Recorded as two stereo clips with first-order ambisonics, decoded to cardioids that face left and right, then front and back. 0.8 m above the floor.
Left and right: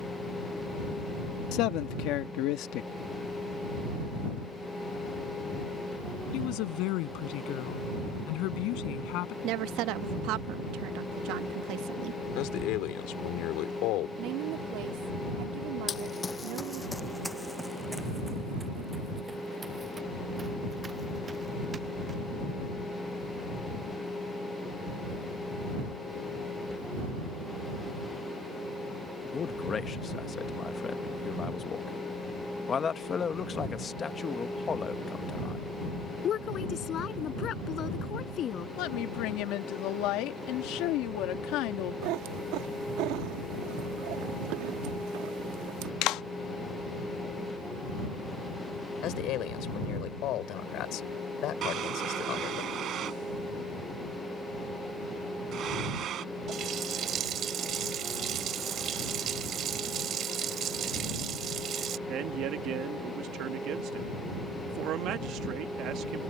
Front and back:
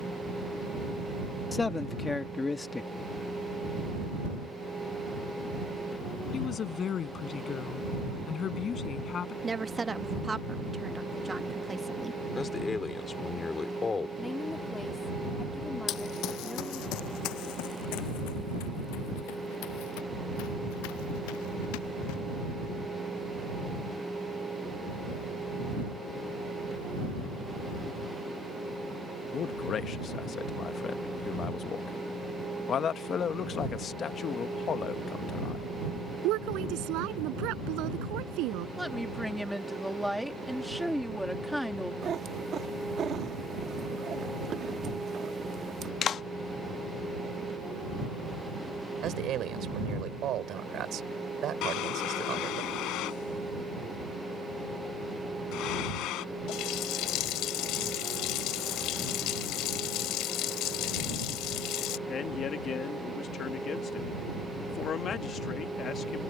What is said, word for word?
Seventh characteristic. She was a very pretty girl, and her beauty happened. Never said I was a pauper, returned Uncle John complacently. As the aliens were nearly all. Naming the place, I've given Margaret no. Good gracious, I said to my friend with whom I was walking. Why, that fellow looks like a statue of Apollo come to life. We're going to slide in the brook below the cornfield. Let me bring him into the light and show you what a kind old... As the aliens were nearly all Democrats, that party insisted on their... And yet again, he was turned against him. For a magistrate asked him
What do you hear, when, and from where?
1.5 s a man speaking: 75° left
6.3 s a woman speaking: 65° left
9.4 s a woman speaking: 105° right
12.3 s a man speaking: 70° left
14.2 s a woman speaking: 80° right
15.9 s running footsteps: 35° left; by 22.2 s 15° right
29.3 s a man speaking: 40° left
36.2 s a woman speaking: 145° left
38.8 s a woman speaking: 90° left
42.0 s a cat meowing: 120° right
46.0 s a clap: 60° left
49.0 s a man speaking: 130° left
51.6 s a drawer: 35° right
56.5 s a running tap: 35° right
62.1 s a man speaking: 55° right